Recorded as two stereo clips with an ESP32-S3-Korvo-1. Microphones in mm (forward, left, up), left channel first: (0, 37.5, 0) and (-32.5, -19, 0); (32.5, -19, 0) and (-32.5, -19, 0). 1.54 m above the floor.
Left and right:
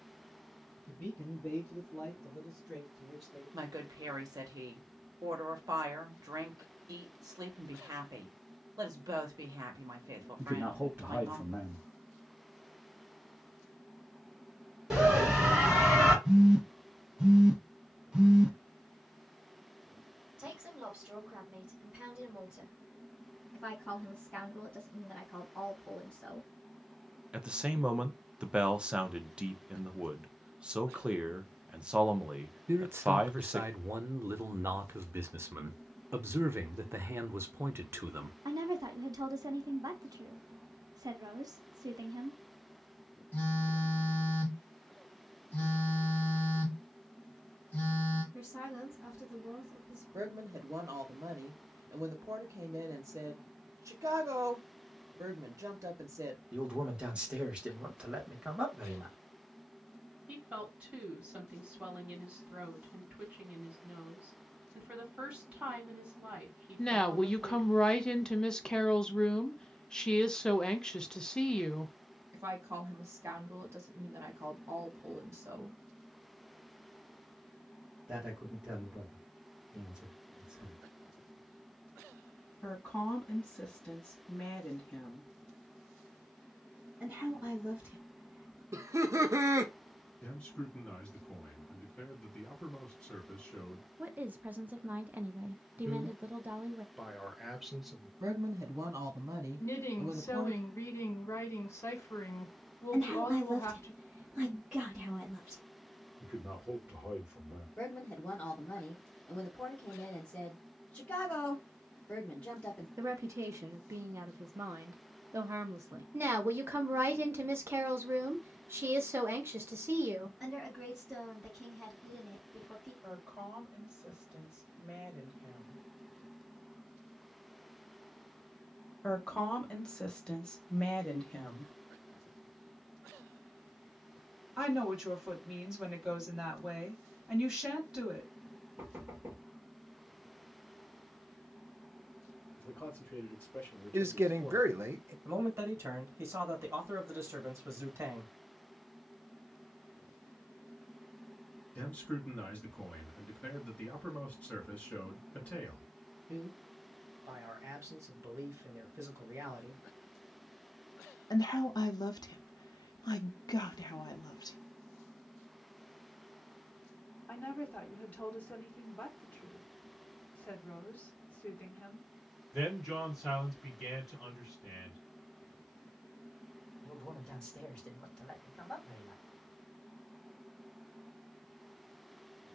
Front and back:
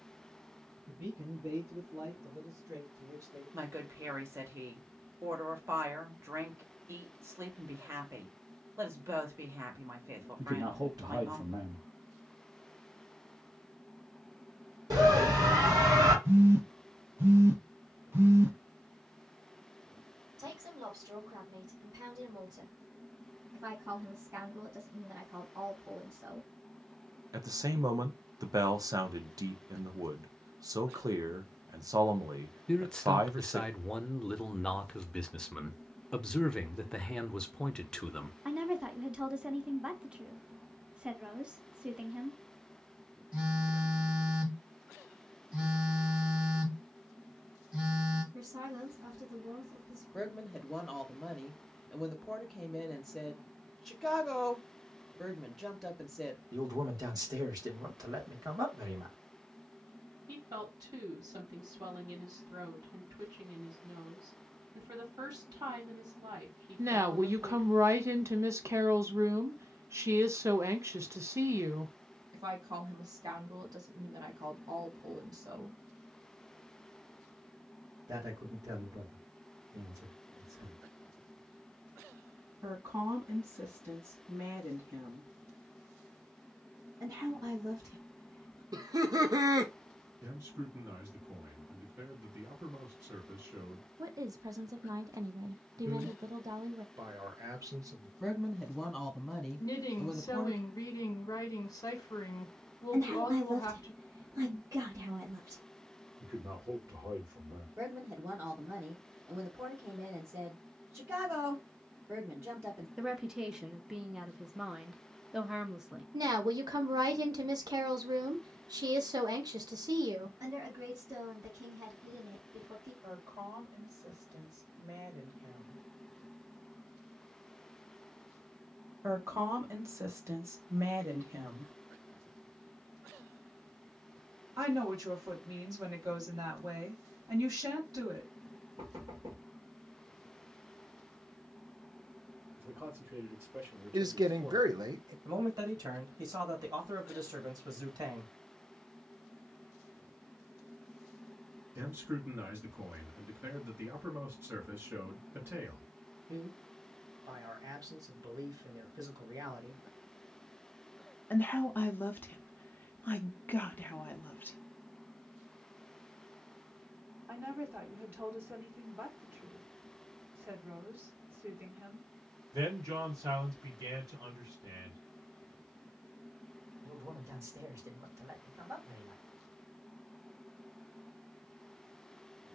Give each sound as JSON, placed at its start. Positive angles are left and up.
{"t": 0.9, "sound": "a man speaking", "azimuth_deg": 110, "distance_m": 1.4}
{"t": 3.5, "sound": "a woman speaking", "azimuth_deg": -135, "distance_m": 1.0}
{"t": 10.4, "sound": "a man speaking", "azimuth_deg": 180, "distance_m": 2.0}
{"t": 14.9, "sound": "a scream", "azimuth_deg": 160, "distance_m": 2.5}
{"t": 16.2, "sound": "a phone buzzing", "azimuth_deg": 170, "distance_m": 0.9}
{"t": 20.4, "sound": "a woman speaking", "azimuth_deg": 165, "distance_m": 2.5}
{"t": 23.5, "sound": "a woman speaking", "azimuth_deg": 130, "distance_m": 2.0}
{"t": 27.3, "sound": "a man speaking", "azimuth_deg": 165, "distance_m": 0.6}
{"t": 32.7, "sound": "a man speaking", "azimuth_deg": -75, "distance_m": 0.6}
{"t": 38.5, "sound": "a woman speaking", "azimuth_deg": -105, "distance_m": 0.7}
{"t": 43.3, "sound": "a phone buzzing", "azimuth_deg": 110, "distance_m": 1.1}
{"t": 48.3, "sound": "a woman speaking", "azimuth_deg": 170, "distance_m": 2.5}
{"t": 50.1, "sound": "a woman speaking", "azimuth_deg": -85, "distance_m": 0.9}
{"t": 56.5, "sound": "a man speaking", "azimuth_deg": 165, "distance_m": 1.4}
{"t": 60.3, "sound": "a woman speaking", "azimuth_deg": 165, "distance_m": 3.0}
{"t": 66.8, "sound": "a woman speaking", "azimuth_deg": 140, "distance_m": 0.6}
{"t": 72.3, "sound": "a woman speaking", "azimuth_deg": -170, "distance_m": 1.6}
{"t": 78.1, "sound": "a man speaking", "azimuth_deg": 165, "distance_m": 1.8}
{"t": 82.6, "sound": "a woman speaking", "azimuth_deg": 135, "distance_m": 2.5}
{"t": 87.0, "sound": "a woman speaking", "azimuth_deg": 180, "distance_m": 2.0}
{"t": 88.7, "sound": "laughter", "azimuth_deg": -165, "distance_m": 0.6}
{"t": 90.2, "sound": "a man speaking", "azimuth_deg": 125, "distance_m": 2.0}
{"t": 94.0, "sound": "a woman speaking", "azimuth_deg": 180, "distance_m": 0.5}
{"t": 95.8, "sound": "a man speaking", "azimuth_deg": 150, "distance_m": 0.9}
{"t": 98.2, "sound": "a woman speaking", "azimuth_deg": -90, "distance_m": 1.3}
{"t": 99.6, "sound": "a woman speaking", "azimuth_deg": 20, "distance_m": 1.0}
{"t": 102.9, "sound": "a woman speaking", "azimuth_deg": 160, "distance_m": 1.5}
{"t": 106.2, "sound": "a man speaking", "azimuth_deg": 175, "distance_m": 1.8}
{"t": 107.8, "sound": "a woman speaking", "azimuth_deg": 130, "distance_m": 1.2}
{"t": 113.0, "sound": "a woman speaking", "azimuth_deg": -100, "distance_m": 0.6}
{"t": 116.1, "sound": "a woman speaking", "azimuth_deg": -175, "distance_m": 0.9}
{"t": 120.4, "sound": "a woman speaking", "azimuth_deg": 150, "distance_m": 2.5}
{"t": 123.0, "sound": "a woman speaking", "azimuth_deg": 165, "distance_m": 2.5}
{"t": 129.0, "sound": "a woman speaking", "azimuth_deg": 135, "distance_m": 1.2}
{"t": 134.6, "sound": "a woman speaking", "azimuth_deg": 160, "distance_m": 2.0}
{"t": 138.8, "sound": "knocking", "azimuth_deg": 180, "distance_m": 1.6}
{"t": 142.6, "sound": "a man speaking", "azimuth_deg": 125, "distance_m": 1.5}
{"t": 143.9, "sound": "a man speaking", "azimuth_deg": -170, "distance_m": 0.5}
{"t": 145.2, "sound": "a man speaking", "azimuth_deg": -170, "distance_m": 1.5}
{"t": 151.8, "sound": "a man speaking", "azimuth_deg": 130, "distance_m": 2.5}
{"t": 156.3, "sound": "a man speaking", "azimuth_deg": -165, "distance_m": 1.5}
{"t": 161.3, "sound": "a woman speaking", "azimuth_deg": 60, "distance_m": 0.6}
{"t": 167.3, "sound": "a woman speaking", "azimuth_deg": 125, "distance_m": 1.1}
{"t": 172.5, "sound": "a man speaking", "azimuth_deg": 155, "distance_m": 2.5}
{"t": 176.8, "sound": "a man speaking", "azimuth_deg": 135, "distance_m": 1.9}